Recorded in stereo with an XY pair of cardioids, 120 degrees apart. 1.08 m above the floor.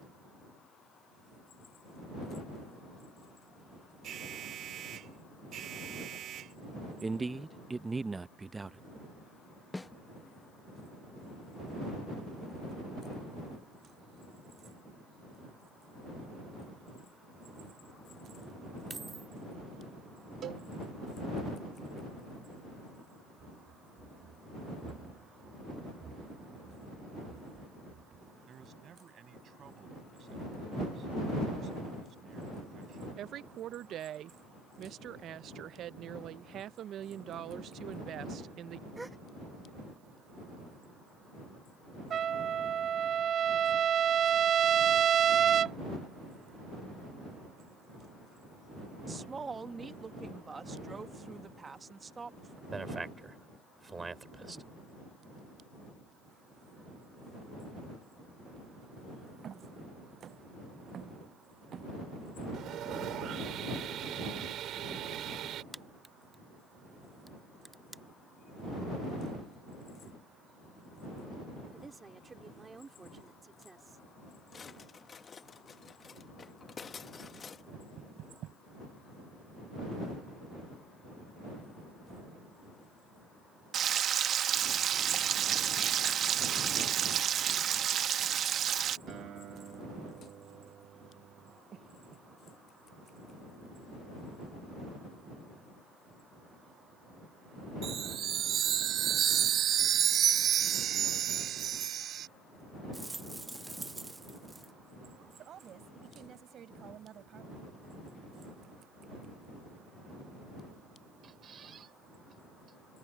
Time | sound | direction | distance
4.0 | an alarm | 60° right | ?
7.0 | a man speaking | 15° right | ?
9.7 | a snare drum | 15° left | ?
18.9 | a dropped coin | 25° right | ?
20.4 | a cowbell | 55° right | ?
23.4 | running footsteps | 40° right | ?
28.5 | a man speaking | 50° right | ?
33.2 | a woman speaking | 60° right | ?
39.0 | a gasp | 10° right | ?
42.1 | a trumpet | 45° right | ?
49.1 | a woman speaking | 25° right | ?
52.7 | a man speaking | 20° right | ?
59.4 | footsteps | 45° right | ?
62.5 | sawing | 65° right | ?
65.7 | a crack | 5° right | ?
71.7 | a woman speaking | 20° right | ?
74.5 | a drawer | 35° left | ?
77.7 | knocking | 65° right | ?
83.7 | frying | 50° right | ?
89.1 | a guitar | 55° right | ?
91.7 | a cough | 45° right | ?
97.8 | a chime | 55° right | ?
102.9 | a rattle | 15° right | ?
105.4 | a woman speaking | 55° right | ?
111.2 | a squeak | 40° right | ?